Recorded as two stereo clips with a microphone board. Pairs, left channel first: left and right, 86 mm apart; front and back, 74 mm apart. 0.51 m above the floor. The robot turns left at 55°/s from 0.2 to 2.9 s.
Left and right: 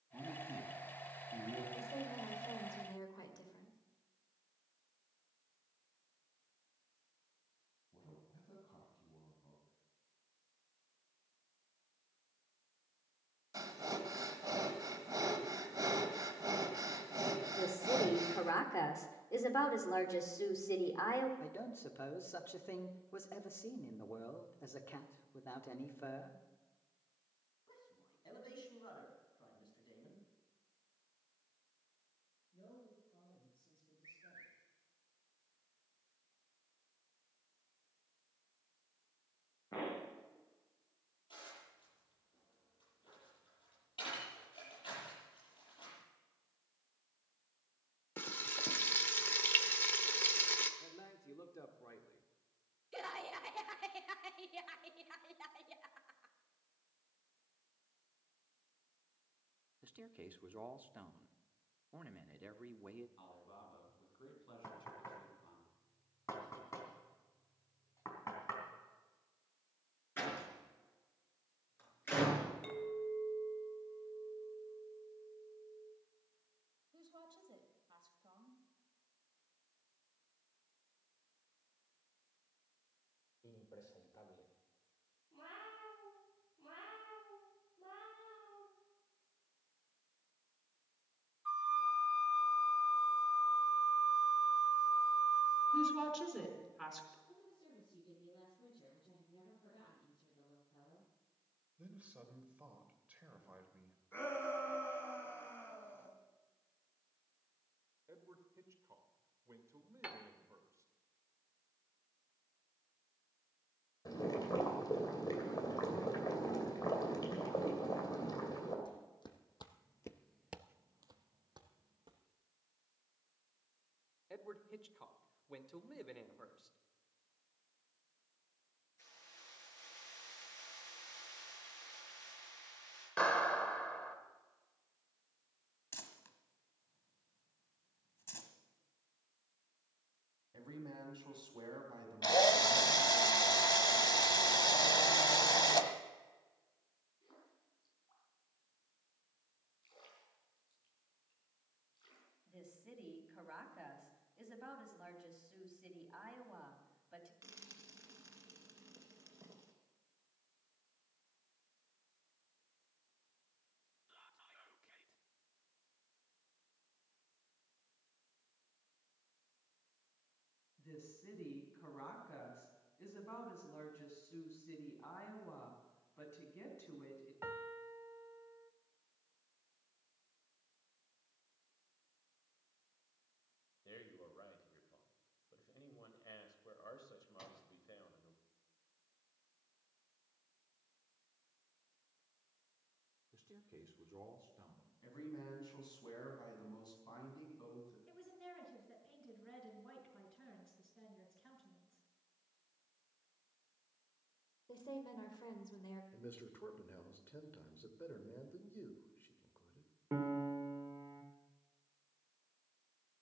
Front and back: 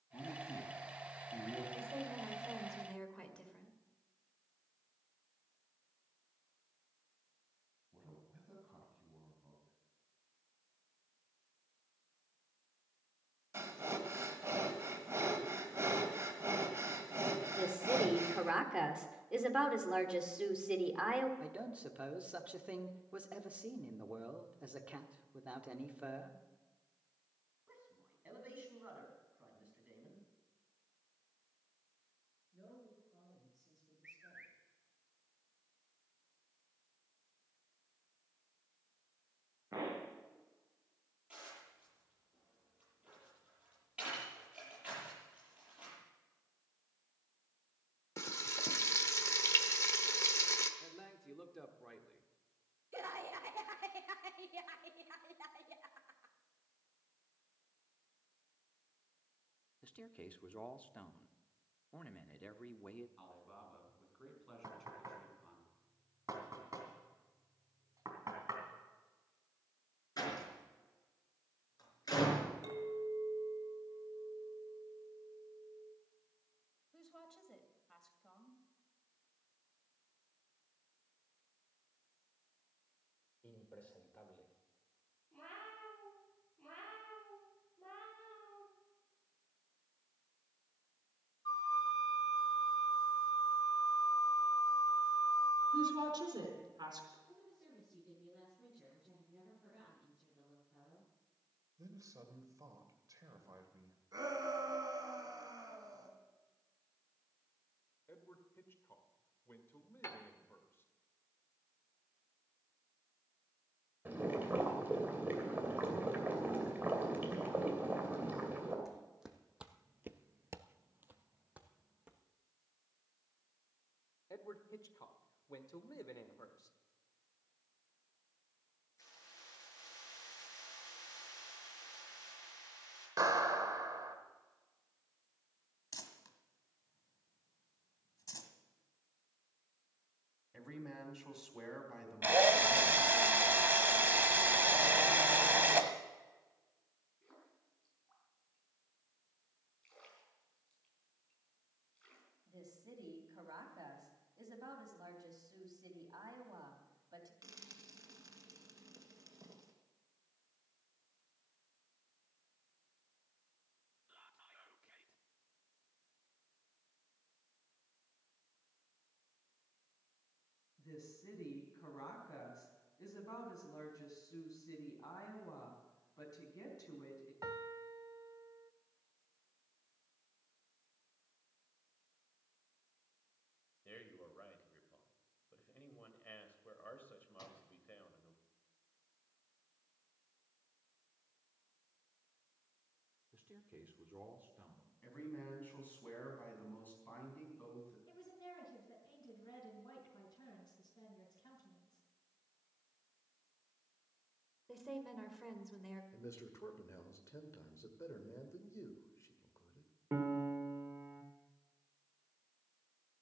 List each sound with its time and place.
0.1 s a man speaking: 15° right, 2.5 m; by 1.6 s 95° right, 2.5 m
1.7 s a woman speaking: 140° left, 2 m; by 3.8 s 75° left, 2 m
7.9 s a man speaking: 105° left, 3 m
13.5 s breathing: 130° right, 2 m
17.5 s a woman speaking: 110° left, 1.7 m
21.4 s a man speaking: 125° left, 1.3 m
27.7 s a man speaking: 115° left, 5 m
32.5 s a man speaking: 90° left, 9.5 m
34.0 s a bird: 110° right, 1.2 m
39.7 s a pop: 130° left, 6 m
41.3 s dishes clattering: 105° left, 9.5 m
48.2 s frying: 35° left, 1.2 m
50.8 s a man speaking: 85° left, 1.2 m
52.9 s laughter: 170° right, 1.4 m
59.8 s a man speaking: 45° right, 0.8 m
63.2 s a man speaking: 85° left, 5 m
64.6 s knocking: 145° left, 3 m
70.2 s a door slam: 30° left, 4.5 m
72.6 s a clink: 170° left, 2.0 m
76.9 s a woman speaking: 85° right, 2.5 m
83.4 s a man speaking: 60° left, 1.2 m
85.3 s a cat meowing: 70° left, 6.5 m
91.5 s a flute: 5° right, 3.5 m
95.7 s a woman speaking: straight behind, 4.5 m
97.3 s a woman speaking: 105° left, 8.5 m
101.8 s a man speaking: 160° right, 2 m
104.1 s a shout: 155° left, 5 m
108.1 s a man speaking: 45° right, 2 m
110.0 s a piano: 20° right, 1.9 m
114.0 s boiling: 120° left, 2.5 m
118.8 s footsteps: 95° left, 1.8 m; by 122.2 s 105° right, 2 m
124.3 s a man speaking: 5° right, 1.2 m
129.0 s keys jangling: 45° left, 6.5 m
133.2 s a clap: 165° left, 1.7 m
135.9 s crumpling: 30° left, 1.2 m
140.5 s a man speaking: 90° right, 2.5 m
142.2 s a drill: 120° left, 1.2 m
147.2 s a splash: 75° left, 4.5 m
152.5 s a woman speaking: 170° right, 3 m
157.4 s frying: 145° right, 2 m
164.1 s whispering: 145° right, 0.6 m
170.8 s a woman speaking: 30° left, 5 m
177.4 s a piano: 145° right, 0.6 m
183.8 s a man speaking: 60° left, 1.8 m
187.4 s a microwave: 5° right, 3 m
193.3 s a man speaking: 125° right, 1.5 m
195.0 s a man speaking: 65° left, 5 m
198.1 s a woman speaking: 20° left, 4.5 m
204.7 s a woman speaking: 95° left, 1.6 m
206.1 s a man speaking: 30° left, 2.0 m
210.1 s a piano: 135° right, 1.8 m